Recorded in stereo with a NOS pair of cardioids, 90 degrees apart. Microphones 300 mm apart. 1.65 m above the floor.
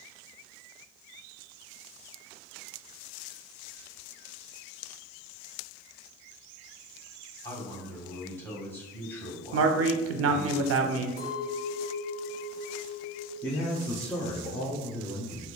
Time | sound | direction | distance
7.4 | a man speaking | 5° left | 1.7 m
9.5 | a man speaking | 55° right | 0.6 m
11.2 | a clink | 50° left | 1.6 m
13.4 | a man speaking | 10° left | 0.8 m